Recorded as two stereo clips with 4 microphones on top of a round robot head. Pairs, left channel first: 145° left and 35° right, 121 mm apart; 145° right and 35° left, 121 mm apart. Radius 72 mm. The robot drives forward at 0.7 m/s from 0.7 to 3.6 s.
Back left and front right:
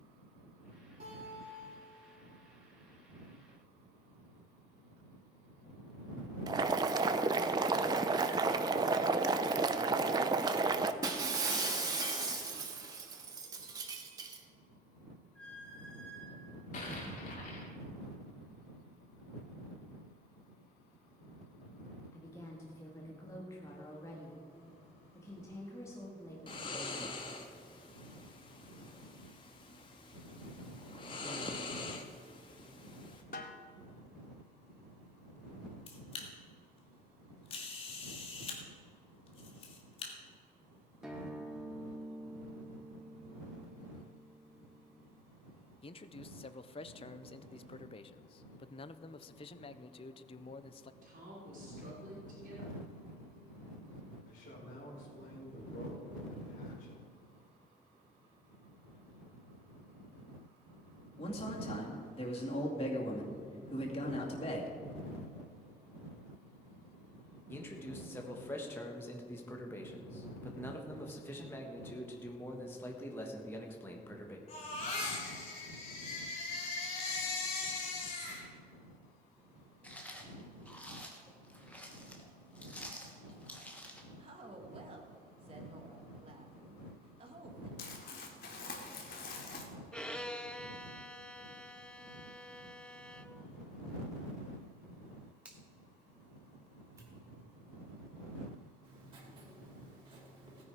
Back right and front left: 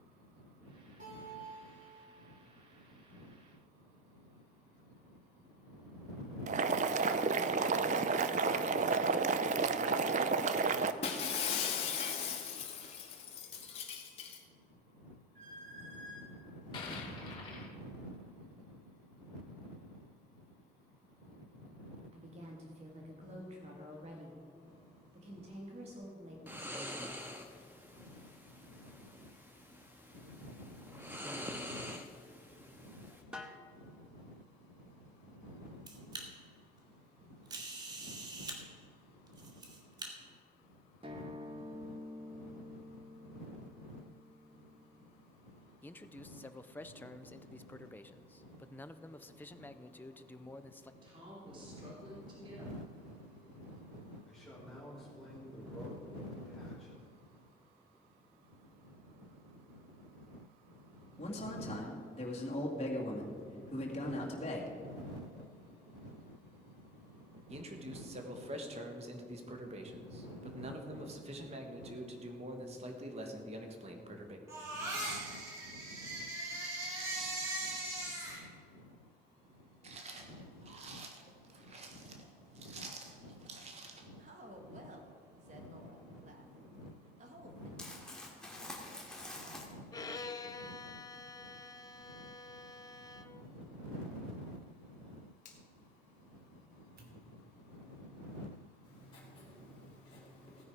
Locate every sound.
1.0 s a guitar: straight ahead, 3.5 m
6.5 s boiling: 20° left, 0.6 m
11.0 s breaking glass: 100° right, 1.2 m
15.3 s a squeak: 60° left, 2.5 m
16.7 s an explosion: 165° left, 2.5 m
22.1 s a woman speaking: 75° left, 1.5 m
26.5 s snoring: 105° left, 0.7 m
33.3 s a snare drum: 120° left, 0.9 m
35.9 s a camera shutter: 95° left, 1.6 m
41.0 s a guitar: 45° left, 0.8 m
45.8 s a man speaking: 145° left, 0.6 m
51.0 s a woman speaking: 15° right, 3 m
54.3 s a man speaking: 130° left, 4.5 m
61.2 s a man speaking: straight behind, 2.5 m
67.5 s a man speaking: 70° left, 1.5 m
74.5 s a baby crying: 105° left, 3.5 m
79.8 s chewing: 65° left, 1.5 m
84.2 s a woman speaking: 5° left, 1.6 m
87.8 s crumpling: 130° left, 1.6 m
89.9 s a violin: 140° right, 0.7 m
95.5 s a finger snap: 120° right, 1.6 m
97.0 s a pop: 30° left, 1.6 m
98.8 s writing: 90° right, 3 m